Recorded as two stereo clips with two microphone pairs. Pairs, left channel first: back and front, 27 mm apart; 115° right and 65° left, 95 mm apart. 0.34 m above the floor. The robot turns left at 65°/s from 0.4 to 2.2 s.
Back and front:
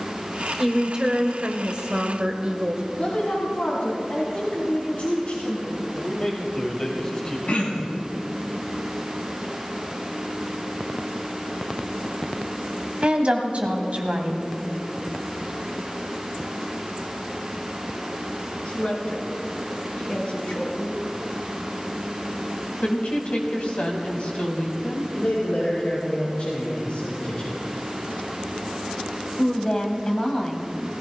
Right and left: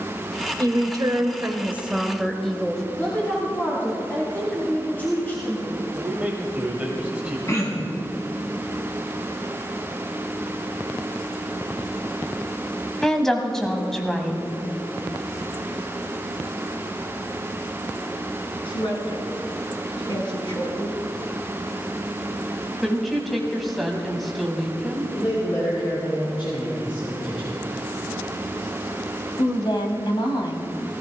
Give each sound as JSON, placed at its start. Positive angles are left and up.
{"t": 0.6, "sound": "a woman speaking", "azimuth_deg": 75, "distance_m": 1.3}
{"t": 3.0, "sound": "a woman speaking", "azimuth_deg": 175, "distance_m": 2.5}
{"t": 6.0, "sound": "a man speaking", "azimuth_deg": 130, "distance_m": 1.4}
{"t": 7.5, "sound": "throat clearing", "azimuth_deg": -170, "distance_m": 3.0}
{"t": 13.0, "sound": "a woman speaking", "azimuth_deg": -30, "distance_m": 1.8}
{"t": 18.6, "sound": "a woman speaking", "azimuth_deg": -140, "distance_m": 4.5}
{"t": 22.8, "sound": "a woman speaking", "azimuth_deg": 155, "distance_m": 2.0}
{"t": 25.1, "sound": "a man speaking", "azimuth_deg": -140, "distance_m": 5.0}
{"t": 29.4, "sound": "a woman speaking", "azimuth_deg": -130, "distance_m": 1.7}